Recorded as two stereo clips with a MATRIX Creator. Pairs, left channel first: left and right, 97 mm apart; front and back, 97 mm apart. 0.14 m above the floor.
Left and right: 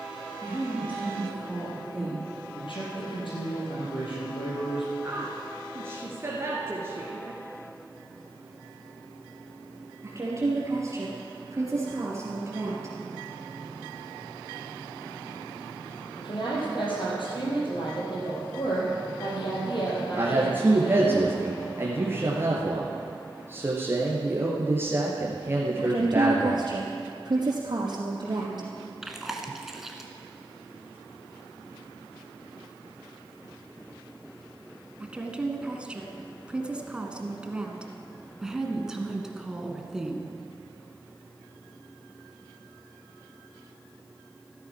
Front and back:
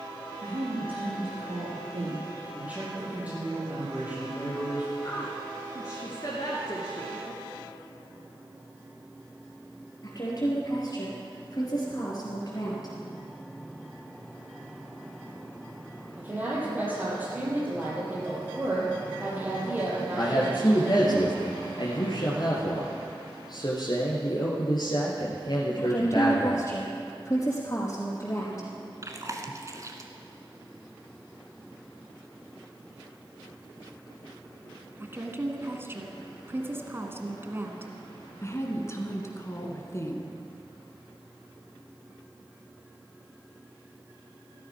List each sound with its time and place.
0.4 s a woman speaking: straight behind, 5.5 m
2.5 s a man speaking: 105° left, 5 m
5.0 s a woman speaking: 35° right, 2 m
10.0 s a woman speaking: 40° right, 3 m
16.2 s a woman speaking: 110° left, 5 m
20.1 s a man speaking: 30° right, 2.5 m
25.8 s a woman speaking: 55° right, 4.5 m
29.0 s chewing: 175° right, 1.2 m
35.0 s a woman speaking: 155° right, 1.3 m
38.4 s a woman speaking: 15° right, 1.6 m